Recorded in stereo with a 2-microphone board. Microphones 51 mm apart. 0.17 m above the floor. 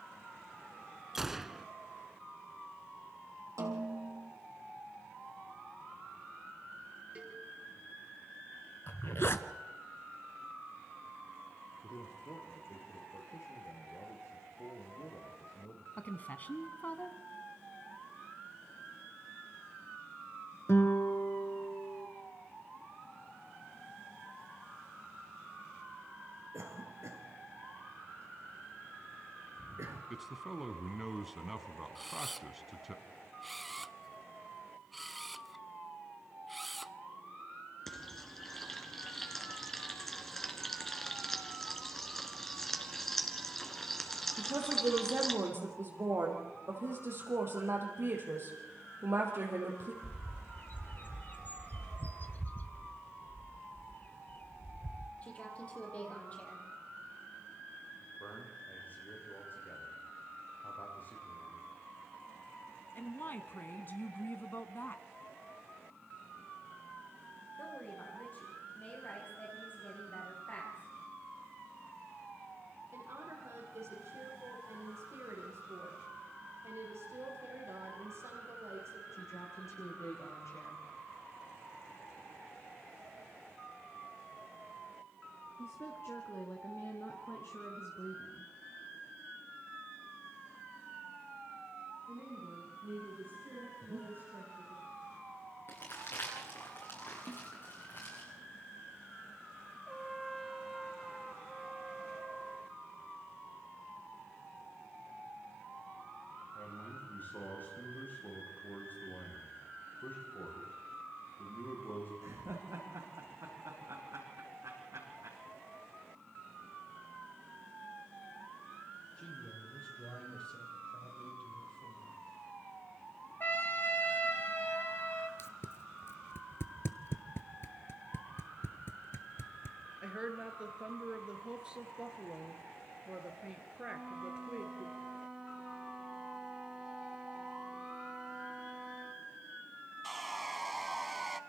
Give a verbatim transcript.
A confession, Father? It's the fellow who knows enough about practice to tell. Because of the resemblance that was born of his discourse and that of Beatrice, whom after him appeared. She dropped into a big armchair. Burn and Zero all together. How about the Superman? And why, pray, do you grieve about that? Don't worry about Richie. May writes that he's getting better fast. An honor hunt is a cheerful and inspiriting sport, and it is still carried on in some of the lakes that she dropped into a big armchair. He spoke jerkily like a man not quite sure of his breathing. In England, neither the spirit nor the spectacle. Saw smoothly slope towards the land, pushed forward. We knew it was. Julia was drawing herself proudly to her form. I heard not the thunder of the hoofs of buffalo, or the faint crack of the twig.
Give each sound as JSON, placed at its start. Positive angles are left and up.
{"t": 1.1, "sound": "a gunshot", "side_deg": -10, "distance_m": 0.5}
{"t": 3.6, "sound": "a snare drum", "side_deg": -80, "distance_m": 3.0}
{"t": 7.2, "sound": "a cowbell", "side_deg": -30, "distance_m": 4.0}
{"t": 8.9, "sound": "a zipper", "side_deg": 55, "distance_m": 0.9}
{"t": 11.8, "sound": "a man speaking", "side_deg": 65, "distance_m": 3.0}
{"t": 16.0, "sound": "a woman speaking", "side_deg": 35, "distance_m": 1.2}
{"t": 20.7, "sound": "a guitar", "side_deg": 55, "distance_m": 1.4}
{"t": 26.5, "sound": "a cough", "side_deg": -65, "distance_m": 3.0}
{"t": 30.1, "sound": "a man speaking", "side_deg": -5, "distance_m": 1.1}
{"t": 31.9, "sound": "a camera shutter", "side_deg": 0, "distance_m": 0.5}
{"t": 37.9, "sound": "frying", "side_deg": 5, "distance_m": 2.5}
{"t": 44.4, "sound": "a woman speaking", "side_deg": -55, "distance_m": 6.0}
{"t": 50.0, "sound": "a bird", "side_deg": 35, "distance_m": 0.7}
{"t": 55.2, "sound": "a woman speaking", "side_deg": 25, "distance_m": 6.5}
{"t": 58.2, "sound": "a man speaking", "side_deg": 40, "distance_m": 7.0}
{"t": 63.0, "sound": "a woman speaking", "side_deg": 40, "distance_m": 1.3}
{"t": 67.6, "sound": "a woman speaking", "side_deg": 35, "distance_m": 10.0}
{"t": 72.9, "sound": "a woman speaking", "side_deg": -65, "distance_m": 9.5}
{"t": 79.1, "sound": "a woman speaking", "side_deg": 80, "distance_m": 10.0}
{"t": 85.6, "sound": "a woman speaking", "side_deg": 55, "distance_m": 2.0}
{"t": 92.1, "sound": "a woman speaking", "side_deg": -40, "distance_m": 10.0}
{"t": 93.8, "sound": "breathing", "side_deg": -55, "distance_m": 3.0}
{"t": 95.7, "sound": "crumpling", "side_deg": 50, "distance_m": 9.5}
{"t": 97.3, "sound": "a snare drum", "side_deg": 25, "distance_m": 4.5}
{"t": 99.9, "sound": "a trumpet", "side_deg": 0, "distance_m": 2.0}
{"t": 106.5, "sound": "a man speaking", "side_deg": 40, "distance_m": 9.0}
{"t": 112.2, "sound": "laughter", "side_deg": -80, "distance_m": 10.0}
{"t": 119.2, "sound": "a man speaking", "side_deg": 20, "distance_m": 6.5}
{"t": 123.4, "sound": "a trumpet", "side_deg": 40, "distance_m": 2.0}
{"t": 125.4, "sound": "tape being pulled", "side_deg": 55, "distance_m": 0.9}
{"t": 130.0, "sound": "a woman speaking", "side_deg": -20, "distance_m": 2.5}
{"t": 133.9, "sound": "a flute", "side_deg": -20, "distance_m": 1.7}
{"t": 140.0, "sound": "sawing", "side_deg": 0, "distance_m": 0.9}